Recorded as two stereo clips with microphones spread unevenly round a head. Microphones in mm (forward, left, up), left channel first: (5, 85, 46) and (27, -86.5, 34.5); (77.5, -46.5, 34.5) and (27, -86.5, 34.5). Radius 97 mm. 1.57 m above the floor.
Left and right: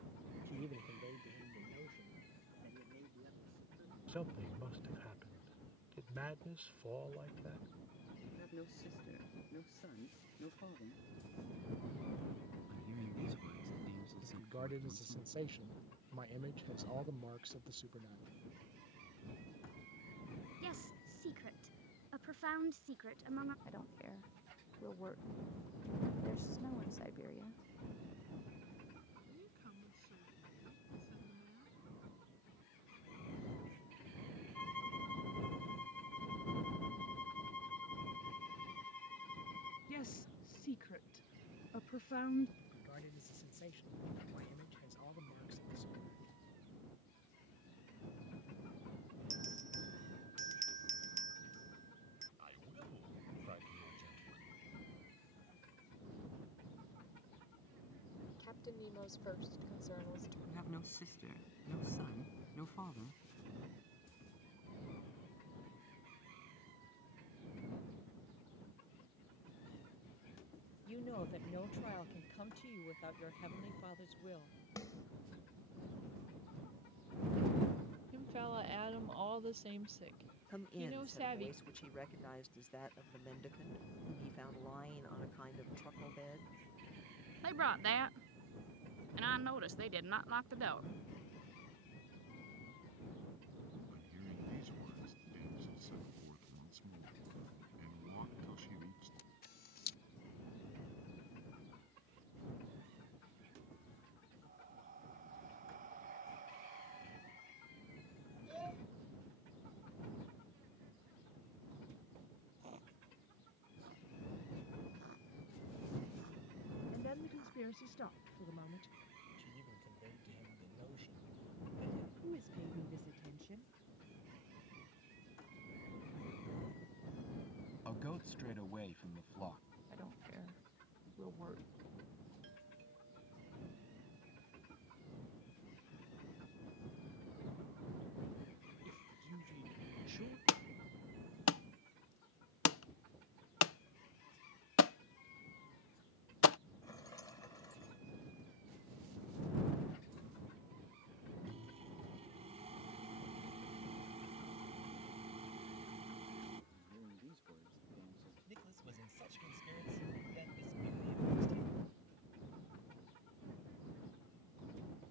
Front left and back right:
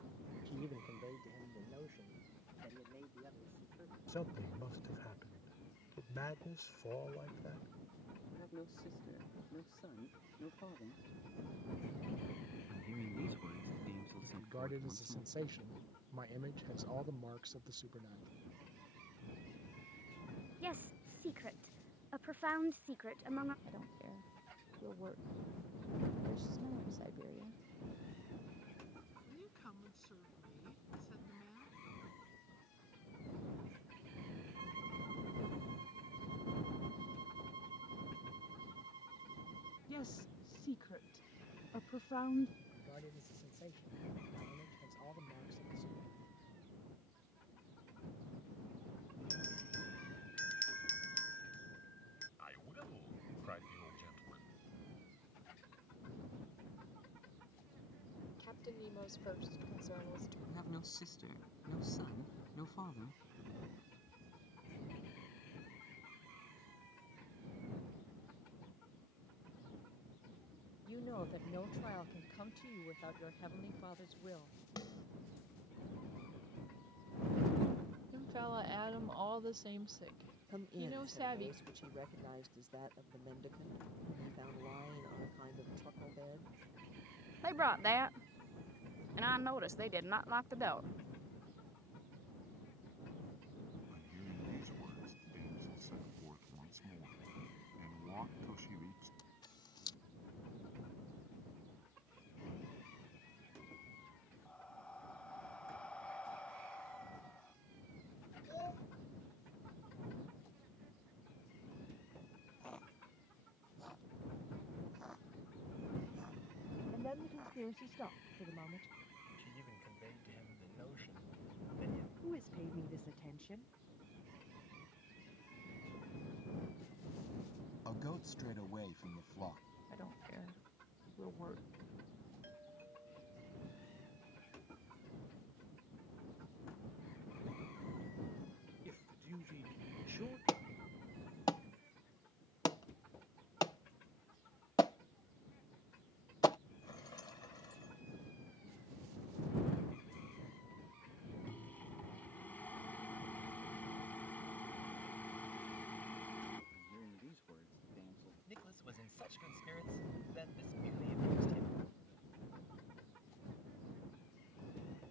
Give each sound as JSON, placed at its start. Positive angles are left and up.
{"t": 0.5, "sound": "a man speaking", "azimuth_deg": -160}
{"t": 4.1, "sound": "a man speaking", "azimuth_deg": 0}
{"t": 8.3, "sound": "a man speaking", "azimuth_deg": 65}
{"t": 12.7, "sound": "a man speaking", "azimuth_deg": -80}
{"t": 14.2, "sound": "a man speaking", "azimuth_deg": -145}
{"t": 20.6, "sound": "a woman speaking", "azimuth_deg": -75}
{"t": 23.6, "sound": "a woman speaking", "azimuth_deg": 175}
{"t": 29.2, "sound": "a woman speaking", "azimuth_deg": -45}
{"t": 34.5, "sound": "a violin", "azimuth_deg": 180}
{"t": 39.9, "sound": "a woman speaking", "azimuth_deg": 55}
{"t": 42.6, "sound": "a man speaking", "azimuth_deg": 80}
{"t": 49.3, "sound": "a bell", "azimuth_deg": -35}
{"t": 52.4, "sound": "a man speaking", "azimuth_deg": -25}
{"t": 58.4, "sound": "a woman speaking", "azimuth_deg": 30}
{"t": 60.5, "sound": "a man speaking", "azimuth_deg": 20}
{"t": 70.9, "sound": "a woman speaking", "azimuth_deg": 40}
{"t": 74.8, "sound": "a snare drum", "azimuth_deg": 25}
{"t": 78.1, "sound": "a woman speaking", "azimuth_deg": -140}
{"t": 80.5, "sound": "a woman speaking", "azimuth_deg": 180}
{"t": 87.4, "sound": "a woman speaking", "azimuth_deg": -100}
{"t": 93.9, "sound": "a man speaking", "azimuth_deg": -100}
{"t": 99.2, "sound": "a camera shutter", "azimuth_deg": 60}
{"t": 104.5, "sound": "breathing", "azimuth_deg": -35}
{"t": 108.5, "sound": "a child speaking", "azimuth_deg": 5}
{"t": 112.6, "sound": "footsteps", "azimuth_deg": -30}
{"t": 116.9, "sound": "a woman speaking", "azimuth_deg": 125}
{"t": 119.4, "sound": "a man speaking", "azimuth_deg": -25}
{"t": 122.2, "sound": "a woman speaking", "azimuth_deg": -35}
{"t": 127.8, "sound": "a man speaking", "azimuth_deg": 15}
{"t": 129.9, "sound": "a woman speaking", "azimuth_deg": -5}
{"t": 132.4, "sound": "a doorbell", "azimuth_deg": -90}
{"t": 138.8, "sound": "a man speaking", "azimuth_deg": -90}
{"t": 140.5, "sound": "an alarm", "azimuth_deg": 100}
{"t": 146.8, "sound": "a rattle", "azimuth_deg": 30}
{"t": 151.5, "sound": "a microwave", "azimuth_deg": -25}
{"t": 156.7, "sound": "a man speaking", "azimuth_deg": -20}
{"t": 158.5, "sound": "a man speaking", "azimuth_deg": -35}